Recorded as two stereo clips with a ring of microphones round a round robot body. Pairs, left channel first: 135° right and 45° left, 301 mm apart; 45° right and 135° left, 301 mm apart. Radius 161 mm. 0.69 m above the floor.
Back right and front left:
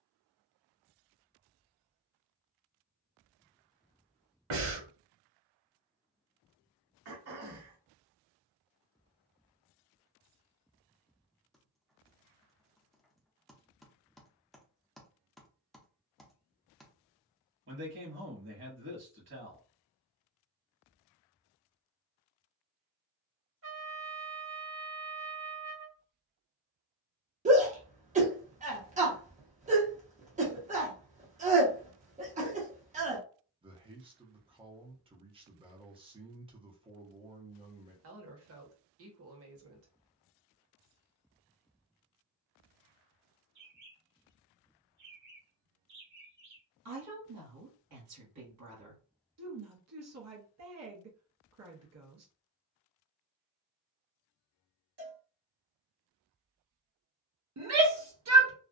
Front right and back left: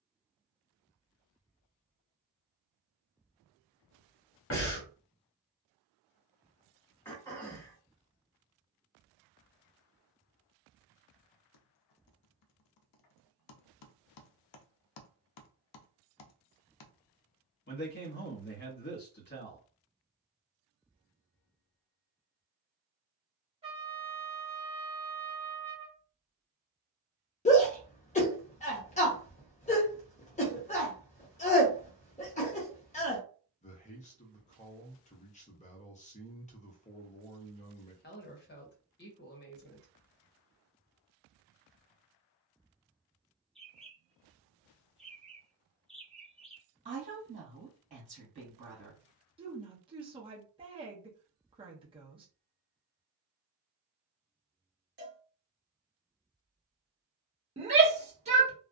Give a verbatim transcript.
When they came home, they had this to tell. The haste of the column to reach the battle seemed to the forlorn young man. Eleanor felt equal amazement. I don't know, answered Big Brother. Do not do so, I beg, cried the ghost. Mister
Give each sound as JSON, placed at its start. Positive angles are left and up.
{"t": 4.5, "sound": "breathing", "azimuth_deg": 5, "distance_m": 1.1}
{"t": 7.0, "sound": "throat clearing", "azimuth_deg": 35, "distance_m": 1.3}
{"t": 11.5, "sound": "typing on a keyboard", "azimuth_deg": -45, "distance_m": 0.5}
{"t": 17.7, "sound": "a man speaking", "azimuth_deg": 0, "distance_m": 1.3}
{"t": 23.6, "sound": "a trumpet", "azimuth_deg": 70, "distance_m": 1.6}
{"t": 27.4, "sound": "a shout", "azimuth_deg": 0, "distance_m": 0.9}
{"t": 33.6, "sound": "a man speaking", "azimuth_deg": -10, "distance_m": 0.8}
{"t": 38.0, "sound": "a woman speaking", "azimuth_deg": 10, "distance_m": 1.1}
{"t": 43.5, "sound": "a bird", "azimuth_deg": 45, "distance_m": 1.4}
{"t": 46.9, "sound": "a woman speaking", "azimuth_deg": 75, "distance_m": 1.7}
{"t": 49.4, "sound": "a woman speaking", "azimuth_deg": 65, "distance_m": 0.8}
{"t": 55.0, "sound": "a cowbell", "azimuth_deg": 90, "distance_m": 1.6}
{"t": 57.6, "sound": "a shout", "azimuth_deg": 70, "distance_m": 1.3}